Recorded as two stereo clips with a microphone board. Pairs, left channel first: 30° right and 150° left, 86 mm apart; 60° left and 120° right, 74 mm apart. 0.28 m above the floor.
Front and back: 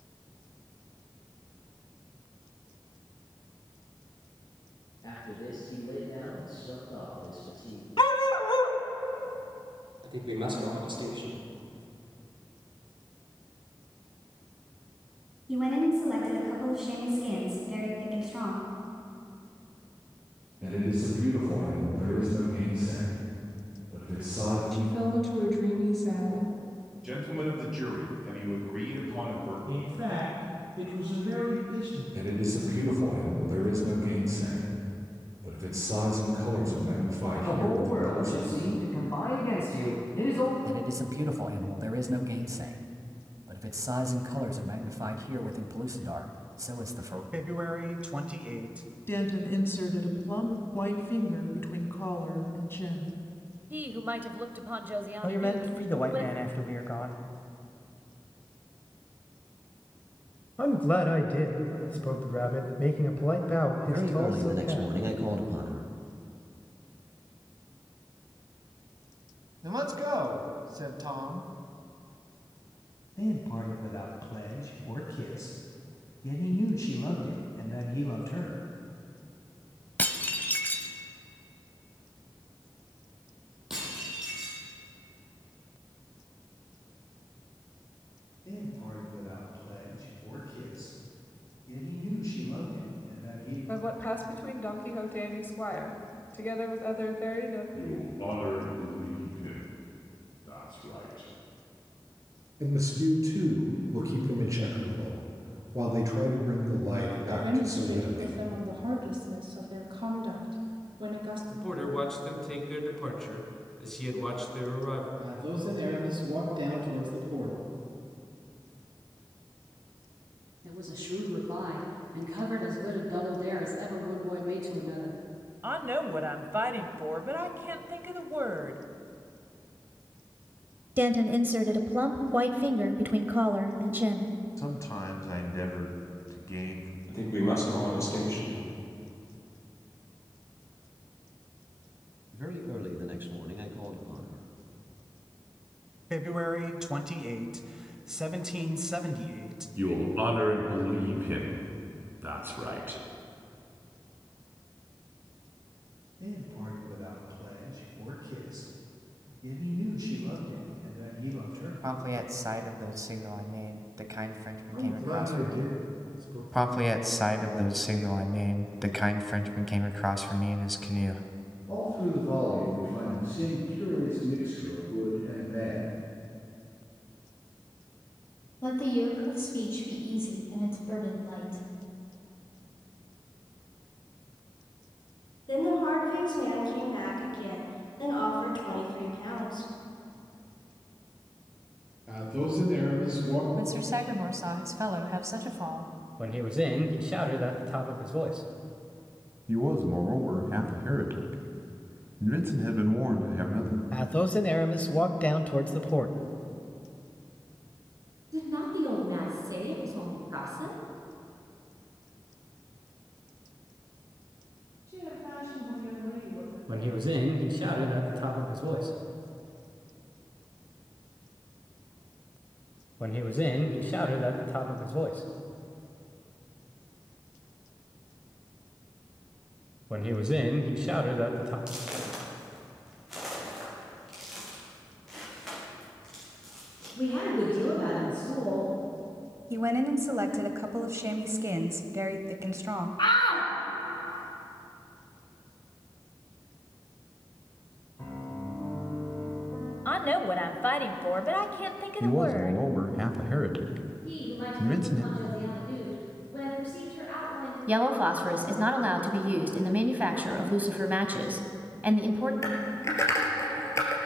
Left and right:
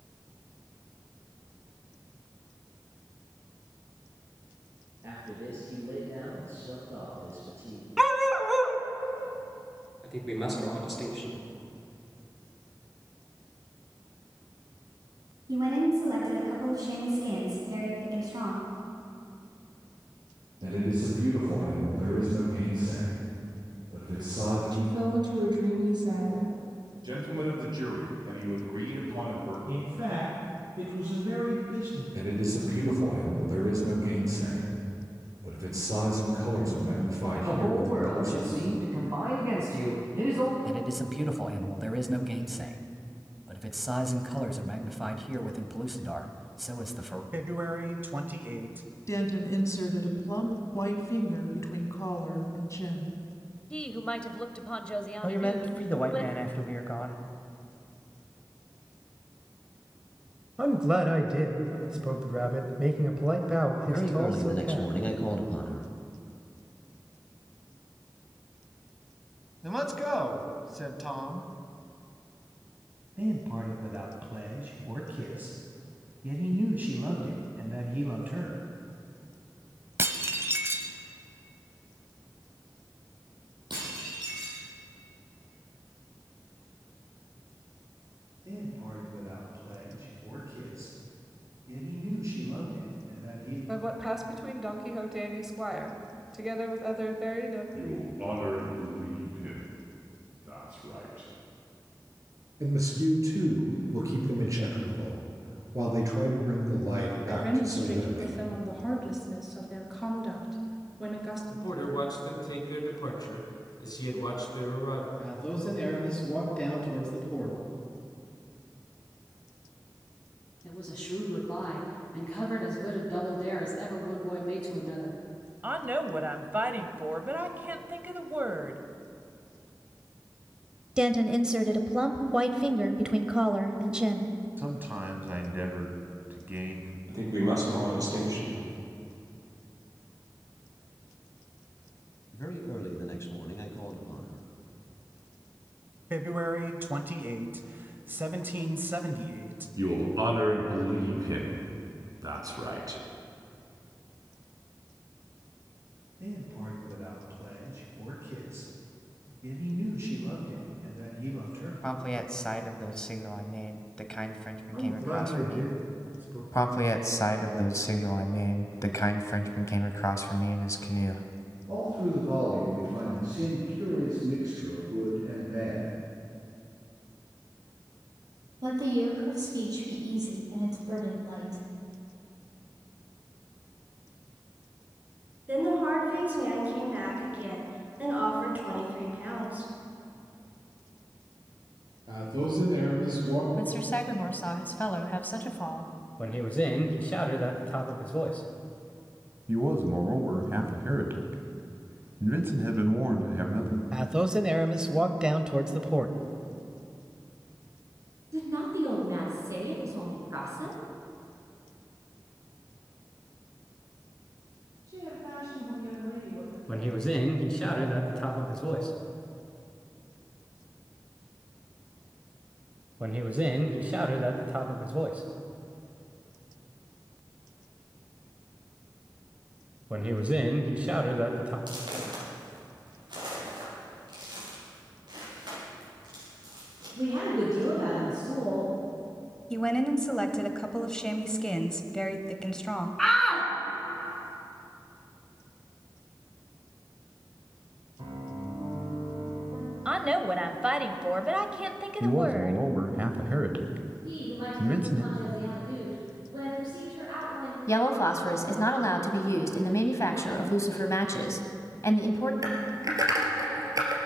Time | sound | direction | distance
5.0 | a man speaking | 70° right | 5 m
8.0 | a dog barking | 30° right | 1.1 m
10.0 | a man speaking | 150° left | 5 m
15.5 | a woman speaking | 125° right | 3 m
20.6 | a man speaking | 130° right | 5.5 m
24.7 | a woman speaking | 115° right | 5 m
27.0 | a man speaking | 125° right | 6.5 m
29.7 | a man speaking | 150° right | 3.5 m
32.1 | a man speaking | 160° right | 6.5 m
37.3 | a man speaking | 80° right | 2.5 m
40.6 | a man speaking | 150° left | 1.3 m
47.3 | a man speaking | 150° right | 1.1 m
49.1 | a woman speaking | 25° left | 1.9 m
53.7 | a woman speaking | 120° left | 1.0 m
55.2 | a man speaking | 10° left | 1.1 m
60.6 | a man speaking | 60° right | 1.1 m
63.9 | a man speaking | 120° left | 1.4 m
69.6 | a man speaking | 150° left | 1.4 m
73.2 | a man speaking | 65° right | 1.6 m
80.0 | dishes clattering | 85° right | 1.1 m
83.7 | dishes clattering | 125° right | 6.5 m
88.5 | a man speaking | 75° right | 6 m
93.7 | a woman speaking | 45° right | 1.4 m
97.7 | a man speaking | 65° right | 3.5 m
102.6 | a man speaking | 160° right | 4.5 m
107.3 | a woman speaking | 155° left | 4 m
111.5 | a man speaking | 55° left | 3 m
115.2 | a man speaking | 135° left | 5 m
120.6 | a woman speaking | 125° left | 2.5 m
125.6 | a woman speaking | 165° right | 1.1 m
131.0 | a woman speaking | 175° left | 0.9 m
134.6 | a man speaking | 65° right | 1.8 m
137.1 | a man speaking | 85° right | 6.5 m
142.3 | a man speaking | 95° left | 1.8 m
146.1 | a man speaking | 135° right | 1.1 m
149.8 | a man speaking | 145° right | 3.5 m
156.2 | a man speaking | 165° right | 5.5 m
161.8 | a man speaking | 135° left | 1.2 m
164.7 | a man speaking | 175° left | 4 m
166.5 | a man speaking | 60° left | 1.2 m
171.7 | a man speaking | 90° right | 4 m
178.6 | a woman speaking | 90° right | 6.5 m
185.5 | a woman speaking | 55° right | 4.5 m
192.1 | a man speaking | 130° right | 6 m
193.6 | a woman speaking | 115° left | 1.3 m
196.2 | a man speaking | 90° left | 1.1 m
199.5 | a man speaking | 165° right | 1.6 m
203.9 | a man speaking | 65° right | 0.9 m
208.3 | a woman speaking | 165° right | 4 m
214.9 | a woman speaking | 140° right | 7 m
216.7 | a man speaking | 140° left | 2.5 m
223.0 | a man speaking | 75° right | 1.0 m
229.9 | a man speaking | 150° right | 1.2 m
231.7 | footsteps | 125° right | 6.5 m
237.0 | a woman speaking | 100° right | 4 m
239.5 | a woman speaking | 135° left | 1.2 m
243.0 | a shout | 25° right | 3 m
248.0 | a piano | 100° right | 7 m
249.8 | a woman speaking | 60° right | 1.0 m
252.0 | a man speaking | 130° right | 1.1 m
254.0 | a woman speaking | 95° right | 4.5 m
257.7 | a woman speaking | 85° left | 1.4 m
262.4 | typing on a keyboard | 85° right | 2.5 m